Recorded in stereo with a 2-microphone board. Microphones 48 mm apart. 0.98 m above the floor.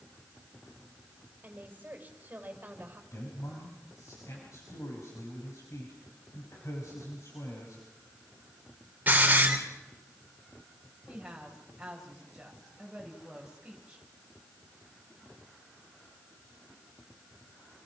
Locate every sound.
1.4 s a woman speaking: 35° right (ahead or behind), 5 m
3.1 s a man speaking: 85° left, 5.5 m
9.1 s a hiss: 35° right (ahead or behind), 3 m
11.1 s a woman speaking: 10° right (ahead or behind), 6 m